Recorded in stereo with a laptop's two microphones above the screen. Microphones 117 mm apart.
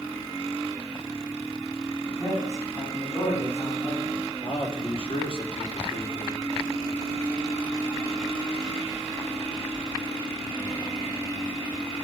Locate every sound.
2.0 s a man speaking: 40° left (ahead or behind), 7.5 m
4.4 s a man speaking: 55° left (ahead or behind), 2.5 m